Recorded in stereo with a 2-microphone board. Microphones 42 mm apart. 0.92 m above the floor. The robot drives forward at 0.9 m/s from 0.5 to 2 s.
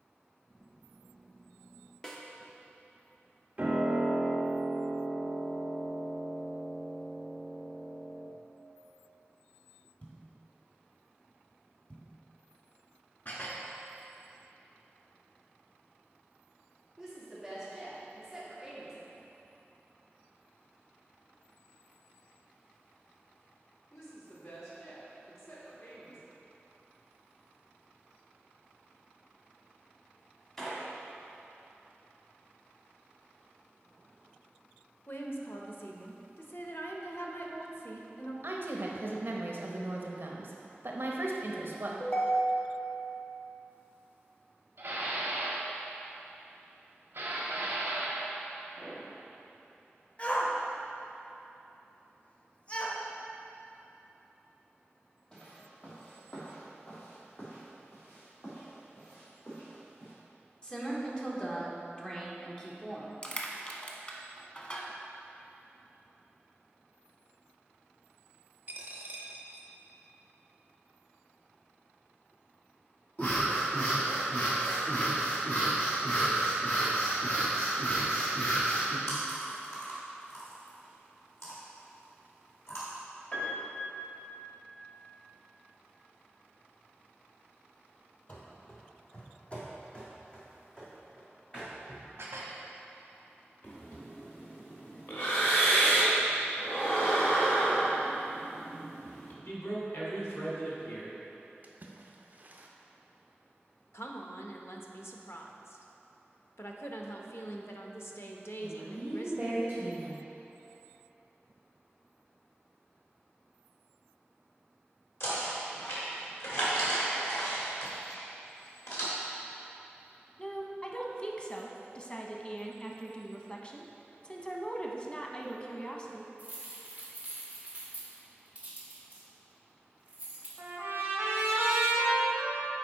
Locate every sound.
2.0 s a snare drum: 10° left (ahead or behind), 0.7 m
3.6 s a piano: 35° right (ahead or behind), 1.0 m
10.0 s a thud: 35° left (ahead or behind), 1.2 m
13.2 s dishes clattering: 50° left (ahead or behind), 1.1 m
17.0 s a woman speaking: 10° right (ahead or behind), 1.5 m
23.9 s a woman speaking: 75° left (ahead or behind), 1.3 m
30.6 s a gunshot: 10° left (ahead or behind), 1.1 m
35.1 s a woman speaking: 60° left (ahead or behind), 0.7 m
38.4 s a woman speaking: 60° right (ahead or behind), 0.8 m
42.0 s a ringtone: 50° left (ahead or behind), 0.7 m
44.8 s dishes clattering: 65° right (ahead or behind), 1.4 m
48.8 s a pop: 5° left (ahead or behind), 1.3 m
50.2 s a shout: 30° left (ahead or behind), 0.7 m
55.3 s footsteps: 20° left (ahead or behind), 2.0 m; by 60.1 s 70° left (ahead or behind), 3.5 m
60.6 s a woman speaking: 20° left (ahead or behind), 1.0 m
63.2 s crushing: 30° left (ahead or behind), 0.8 m
68.7 s a dropped coin: 40° right (ahead or behind), 0.7 m
73.2 s breathing: 35° left (ahead or behind), 1.8 m
79.1 s chewing: 75° left (ahead or behind), 1.9 m
83.3 s a piano: 30° left (ahead or behind), 1.8 m
88.3 s running footsteps: 40° left (ahead or behind), 1.1 m; by 92.1 s 15° left (ahead or behind), 3.5 m
92.2 s dishes clattering: 75° right (ahead or behind), 1.0 m
93.6 s breathing: 60° left (ahead or behind), 1.3 m
99.5 s a man speaking: 80° left, 1.8 m
101.6 s a splash: 45° right (ahead or behind), 0.6 m
103.9 s a woman speaking: 70° left (ahead or behind), 0.6 m
108.6 s a woman speaking: 45° right (ahead or behind), 1.9 m
115.2 s knocking: 90° left, 1.7 m
120.4 s a woman speaking: 25° left (ahead or behind), 0.7 m
126.4 s keys jangling: 35° right (ahead or behind), 1.5 m
130.6 s a trumpet: 60° right (ahead or behind), 1.2 m